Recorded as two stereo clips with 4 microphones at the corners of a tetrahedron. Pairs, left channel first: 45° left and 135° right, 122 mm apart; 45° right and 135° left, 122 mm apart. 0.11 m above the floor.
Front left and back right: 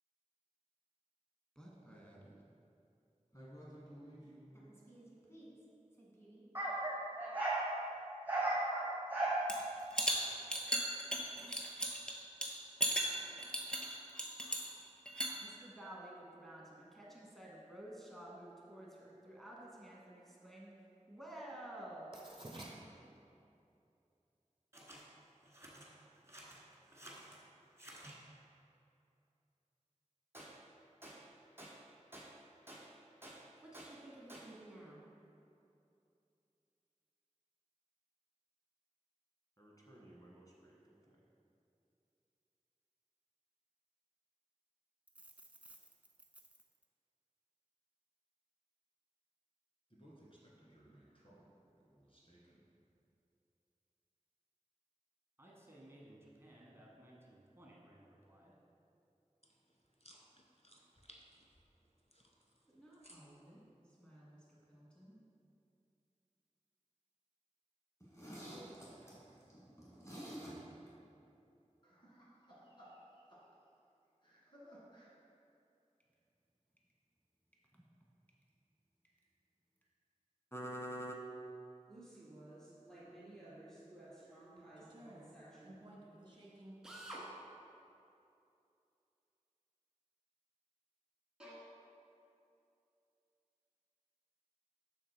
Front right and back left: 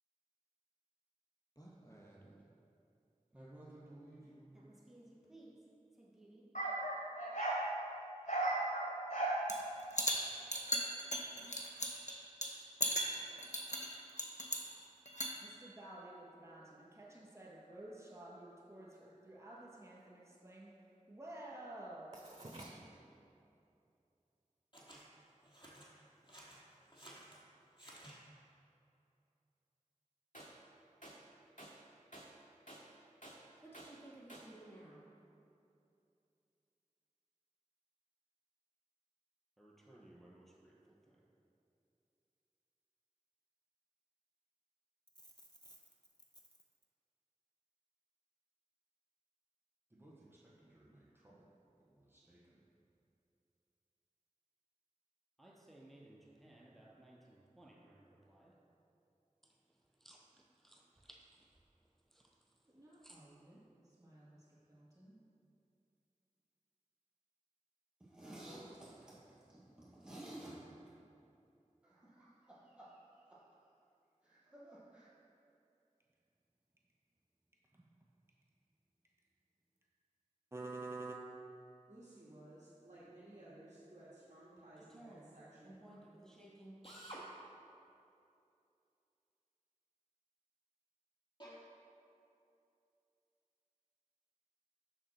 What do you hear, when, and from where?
1.6 s a man speaking: 35° right, 1.2 m; by 4.4 s 85° left, 1.4 m
4.5 s a woman speaking: 55° left, 1.5 m
6.5 s a dog barking: 60° right, 2.5 m
9.5 s a rattle: 40° right, 0.8 m
15.4 s a woman speaking: 130° left, 1.1 m
22.1 s writing: 175° left, 1.2 m
24.7 s scissors: 75° right, 1.1 m
30.3 s a gunshot: 65° right, 1.4 m
33.6 s a woman speaking: 60° right, 1.4 m
39.6 s a man speaking: 40° left, 1.2 m
45.1 s a dropped coin: 60° right, 0.5 m
49.9 s a man speaking: 70° left, 1.8 m
55.4 s a man speaking: 130° right, 1.1 m
59.4 s chewing: 40° left, 0.7 m
62.7 s a woman speaking: 120° left, 1.8 m
68.0 s a zipper: 60° left, 1.8 m
71.8 s laughter: 60° left, 2 m
76.0 s dripping: 105° left, 0.9 m
80.5 s typing on a keyboard: 95° left, 0.5 m
81.9 s a woman speaking: 130° left, 2.5 m
84.8 s a woman speaking: 130° right, 1.5 m
86.8 s a drill: 50° right, 1.3 m
91.4 s a violin: 55° right, 1.5 m